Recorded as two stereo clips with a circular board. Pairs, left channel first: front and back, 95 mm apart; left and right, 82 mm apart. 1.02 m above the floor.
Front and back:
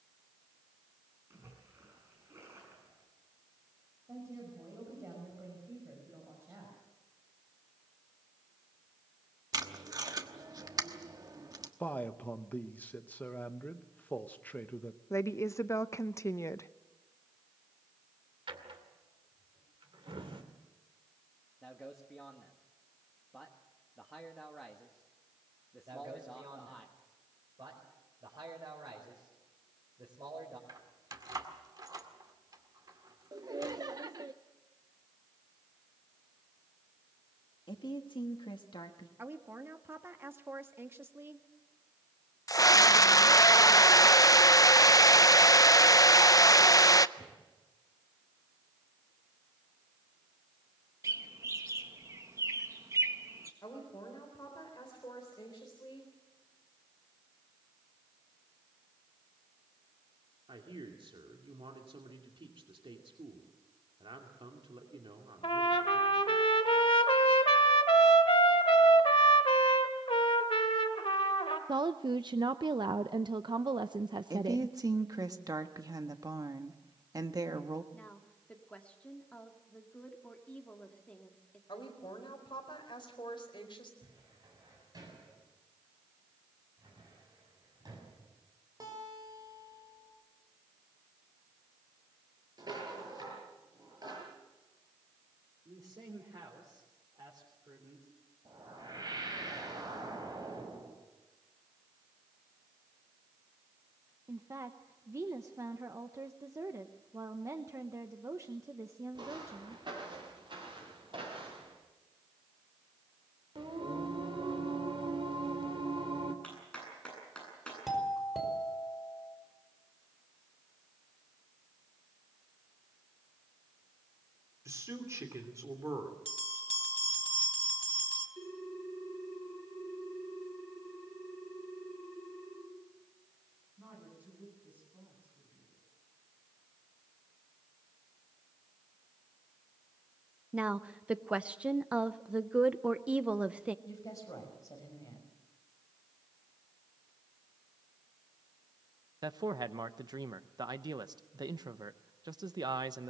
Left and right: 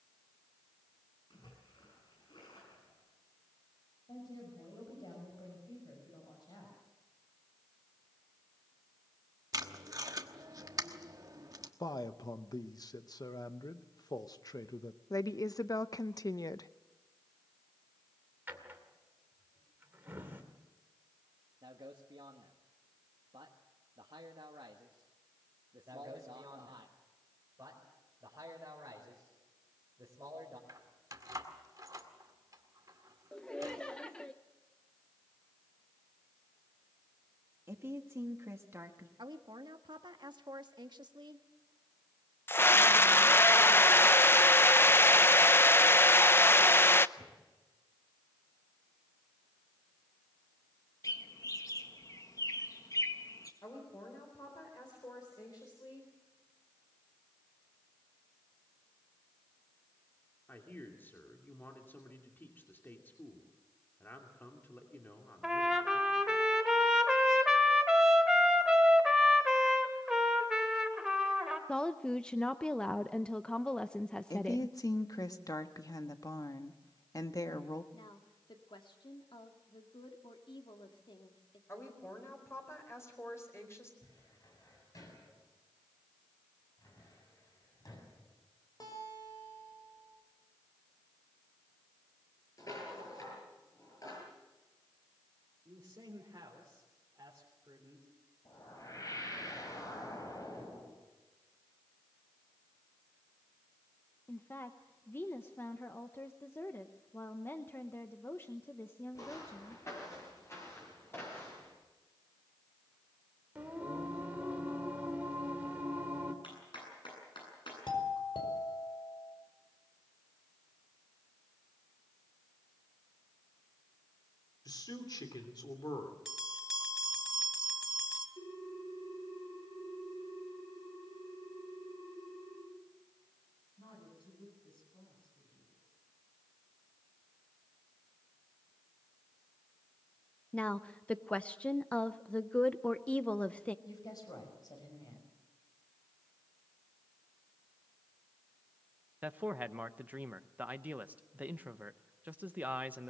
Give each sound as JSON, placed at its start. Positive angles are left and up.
{"t": 1.3, "sound": "a splash", "azimuth_deg": 120, "distance_m": 6.5}
{"t": 4.1, "sound": "a woman speaking", "azimuth_deg": 120, "distance_m": 6.5}
{"t": 9.5, "sound": "tape being pulled", "azimuth_deg": -130, "distance_m": 1.1}
{"t": 11.8, "sound": "a man speaking", "azimuth_deg": 70, "distance_m": 0.9}
{"t": 15.1, "sound": "a woman speaking", "azimuth_deg": 55, "distance_m": 0.6}
{"t": 18.5, "sound": "a drawer", "azimuth_deg": -155, "distance_m": 2.5}
{"t": 21.6, "sound": "a man speaking", "azimuth_deg": -90, "distance_m": 1.4}
{"t": 25.9, "sound": "a man speaking", "azimuth_deg": -140, "distance_m": 4.5}
{"t": 30.7, "sound": "keys jangling", "azimuth_deg": -135, "distance_m": 2.0}
{"t": 33.3, "sound": "laughter", "azimuth_deg": 160, "distance_m": 0.6}
{"t": 37.7, "sound": "a woman speaking", "azimuth_deg": -30, "distance_m": 1.4}
{"t": 39.2, "sound": "a woman speaking", "azimuth_deg": -115, "distance_m": 1.4}
{"t": 42.5, "sound": "a scream", "azimuth_deg": 40, "distance_m": 0.6}
{"t": 47.2, "sound": "a whoosh", "azimuth_deg": 65, "distance_m": 5.0}
{"t": 51.0, "sound": "a bird", "azimuth_deg": 130, "distance_m": 1.5}
{"t": 53.6, "sound": "a woman speaking", "azimuth_deg": 50, "distance_m": 4.0}
{"t": 60.5, "sound": "a man speaking", "azimuth_deg": 155, "distance_m": 2.5}
{"t": 65.4, "sound": "a trumpet", "azimuth_deg": -5, "distance_m": 1.8}
{"t": 71.7, "sound": "a woman speaking", "azimuth_deg": 165, "distance_m": 0.5}
{"t": 74.3, "sound": "a woman speaking", "azimuth_deg": 130, "distance_m": 1.3}
{"t": 77.9, "sound": "a woman speaking", "azimuth_deg": 75, "distance_m": 2.0}
{"t": 81.7, "sound": "a woman speaking", "azimuth_deg": 35, "distance_m": 4.5}
{"t": 84.0, "sound": "a cupboard door", "azimuth_deg": 135, "distance_m": 7.0}
{"t": 88.8, "sound": "a guitar", "azimuth_deg": 130, "distance_m": 5.0}
{"t": 92.6, "sound": "a rattle", "azimuth_deg": 135, "distance_m": 8.0}
{"t": 95.7, "sound": "a man speaking", "azimuth_deg": -140, "distance_m": 4.0}
{"t": 98.5, "sound": "a whoosh", "azimuth_deg": 135, "distance_m": 5.5}
{"t": 104.3, "sound": "a woman speaking", "azimuth_deg": 135, "distance_m": 0.9}
{"t": 109.2, "sound": "footsteps", "azimuth_deg": 140, "distance_m": 9.5}
{"t": 113.5, "sound": "singing", "azimuth_deg": -160, "distance_m": 3.0}
{"t": 116.4, "sound": "a clap", "azimuth_deg": 80, "distance_m": 9.5}
{"t": 117.9, "sound": "a doorbell", "azimuth_deg": 95, "distance_m": 5.0}
{"t": 124.7, "sound": "a man speaking", "azimuth_deg": 120, "distance_m": 3.0}
{"t": 126.2, "sound": "a bell", "azimuth_deg": -5, "distance_m": 2.5}
{"t": 128.4, "sound": "a ringtone", "azimuth_deg": 70, "distance_m": 9.0}
{"t": 133.8, "sound": "a woman speaking", "azimuth_deg": 110, "distance_m": 8.5}
{"t": 140.5, "sound": "a woman speaking", "azimuth_deg": 125, "distance_m": 0.6}
{"t": 143.8, "sound": "a woman speaking", "azimuth_deg": 55, "distance_m": 5.0}
{"t": 149.2, "sound": "a man speaking", "azimuth_deg": -155, "distance_m": 0.8}